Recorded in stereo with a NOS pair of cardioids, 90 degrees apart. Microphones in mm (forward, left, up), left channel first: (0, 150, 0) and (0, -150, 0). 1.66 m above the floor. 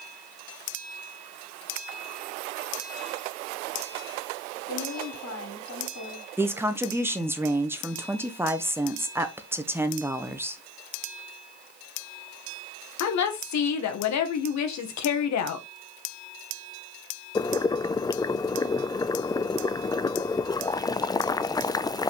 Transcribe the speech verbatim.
These contributions range from twenty-five cents up to ten dollars. I must see that whatever you wish is carried out.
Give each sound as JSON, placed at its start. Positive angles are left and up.
{"t": 4.7, "sound": "a woman speaking", "azimuth_deg": 50, "distance_m": 4.0}
{"t": 6.4, "sound": "a woman speaking", "azimuth_deg": -10, "distance_m": 1.1}
{"t": 13.0, "sound": "a woman speaking", "azimuth_deg": 65, "distance_m": 2.0}
{"t": 17.4, "sound": "boiling", "azimuth_deg": 15, "distance_m": 0.5}